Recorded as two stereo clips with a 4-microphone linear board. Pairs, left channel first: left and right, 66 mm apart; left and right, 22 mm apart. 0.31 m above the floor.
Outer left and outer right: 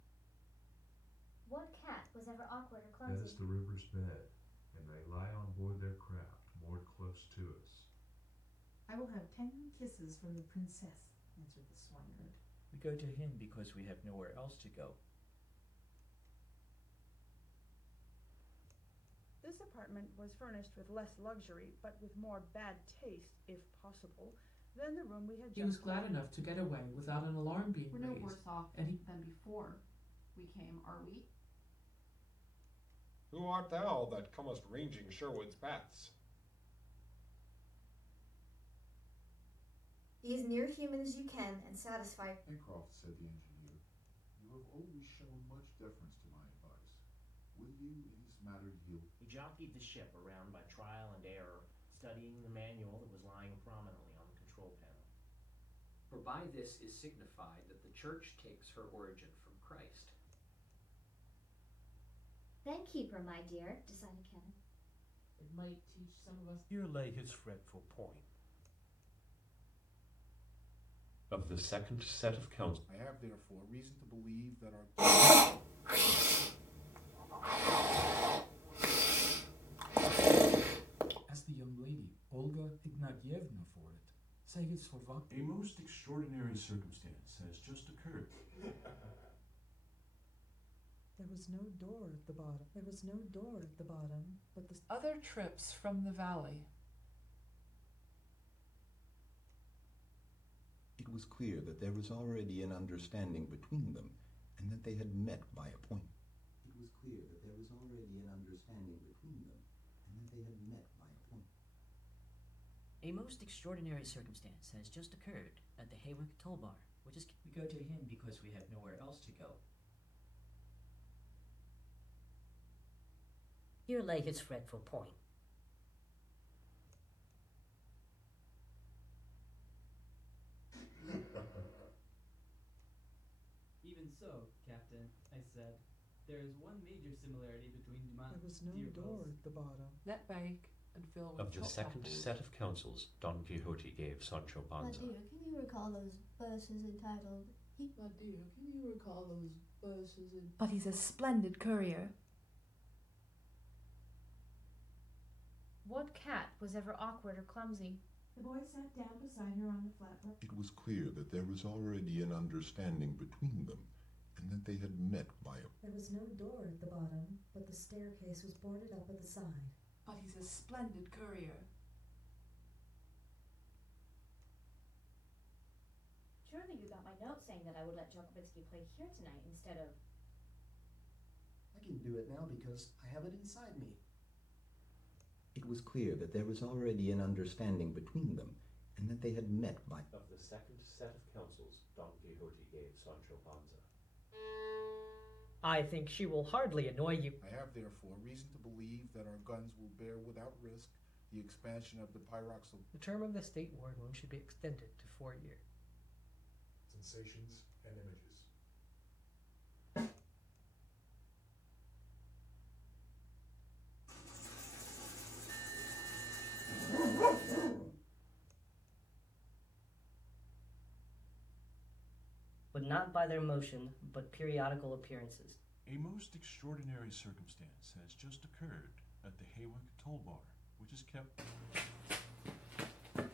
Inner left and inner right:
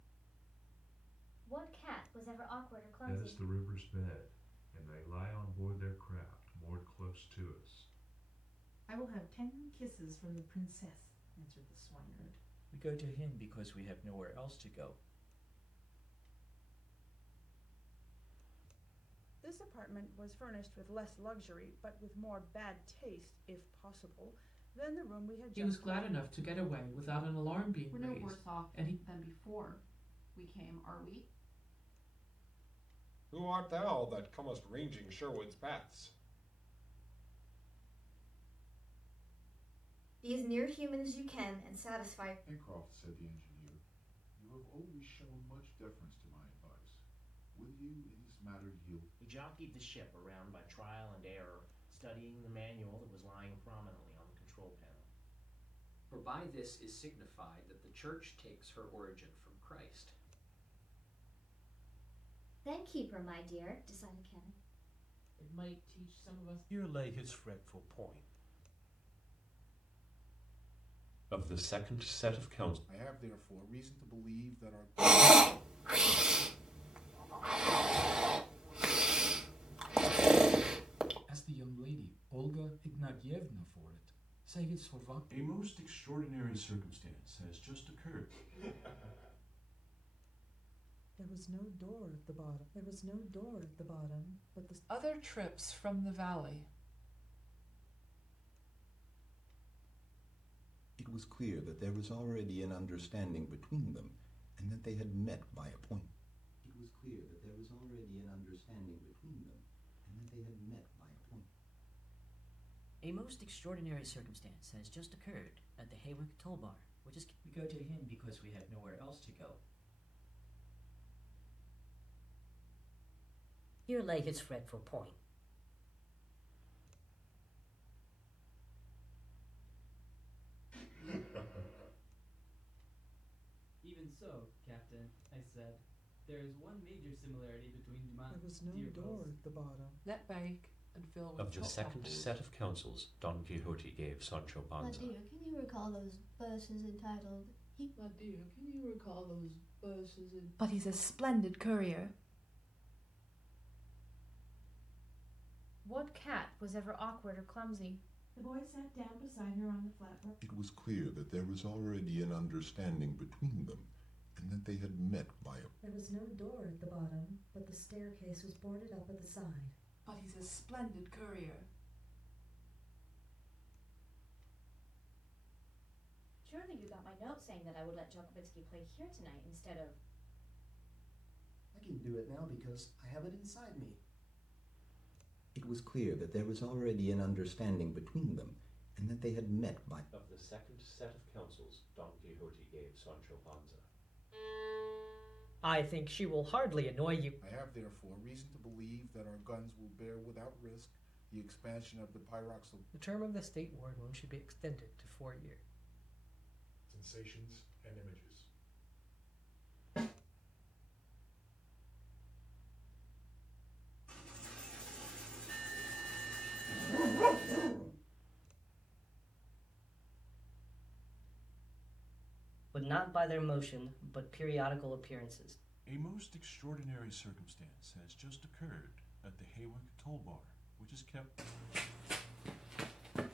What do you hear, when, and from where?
1.5 s a woman speaking: 60° left (ahead or behind), 7.5 m
3.1 s a man speaking: 80° left, 7 m
8.9 s a woman speaking: 55° left (ahead or behind), 6.5 m
12.7 s a man speaking: 30° left (ahead or behind), 1.1 m
19.4 s a woman speaking: 25° left (ahead or behind), 1.0 m
25.6 s a woman speaking: 65° left (ahead or behind), 3.5 m
27.9 s a woman speaking: 50° left (ahead or behind), 2 m
33.3 s a man speaking: 15° right (ahead or behind), 1.3 m
40.2 s a woman speaking: 65° right (ahead or behind), 3 m
42.4 s a man speaking: 80° left, 6.5 m
49.2 s a man speaking: 35° right (ahead or behind), 4.5 m
56.1 s a man speaking: 25° left (ahead or behind), 3.5 m
62.6 s a woman speaking: 20° left (ahead or behind), 3.5 m
65.4 s a woman speaking: 75° left (ahead or behind), 3.5 m
66.7 s a man speaking: 30° left (ahead or behind), 1.1 m
71.3 s a man speaking: 20° right (ahead or behind), 1.2 m
72.9 s a man speaking: 25° right (ahead or behind), 1.3 m
75.0 s breathing: 45° right (ahead or behind), 1.6 m
81.3 s a man speaking: 45° right (ahead or behind), 1.6 m
85.3 s a man speaking: 45° right (ahead or behind), 2.5 m
88.3 s laughter: 55° left (ahead or behind), 8 m
91.2 s a woman speaking: centre (ahead or behind), 0.9 m
92.7 s a woman speaking: centre (ahead or behind), 1.2 m
94.9 s a woman speaking: 30° right (ahead or behind), 1.2 m
101.0 s a man speaking: 15° left (ahead or behind), 0.9 m
106.6 s a man speaking: 70° left (ahead or behind), 4.5 m
113.0 s a man speaking: 5° left (ahead or behind), 1.2 m
117.4 s a man speaking: 10° right (ahead or behind), 3.5 m
123.9 s a man speaking: 5° left (ahead or behind), 1.0 m
130.7 s laughter: 75° left (ahead or behind), 6.5 m
133.8 s a man speaking: centre (ahead or behind), 4 m
138.3 s a woman speaking: 10° right (ahead or behind), 1.0 m
140.1 s a woman speaking: 30° right (ahead or behind), 1.3 m
141.4 s a man speaking: 15° left (ahead or behind), 1.2 m
144.8 s a woman speaking: 50° left (ahead or behind), 1.8 m
148.0 s a woman speaking: 80° left, 5.5 m
150.6 s a woman speaking: 35° right (ahead or behind), 1.0 m
155.8 s a woman speaking: 10° right (ahead or behind), 1.5 m
158.4 s a woman speaking: 55° left (ahead or behind), 3.5 m
160.4 s a man speaking: 15° right (ahead or behind), 1.0 m
165.8 s a woman speaking: 60° right (ahead or behind), 3.5 m
170.1 s a woman speaking: 10° right (ahead or behind), 3 m
176.4 s a woman speaking: 25° left (ahead or behind), 6 m
181.7 s a man speaking: 5° right (ahead or behind), 2.5 m
185.6 s a man speaking: 20° left (ahead or behind), 0.9 m
190.1 s a man speaking: 50° left (ahead or behind), 8 m
194.3 s a violin: 70° right (ahead or behind), 2 m
195.6 s a woman speaking: 25° left (ahead or behind), 0.9 m
197.4 s a man speaking: 5° right (ahead or behind), 1.1 m
202.9 s a man speaking: 15° left (ahead or behind), 1.0 m
206.9 s a man speaking: 75° left (ahead or behind), 7 m
210.0 s a snare drum: 45° left (ahead or behind), 4.5 m
214.1 s a dropped coin: 70° left (ahead or behind), 6.5 m
216.7 s a dog barking: 50° left (ahead or behind), 5.5 m
222.7 s a man speaking: 30° left (ahead or behind), 1.5 m
225.9 s a man speaking: 10° left (ahead or behind), 1.3 m
231.4 s running footsteps: 20° right (ahead or behind), 0.7 m; by 233.3 s 30° right (ahead or behind), 1.8 m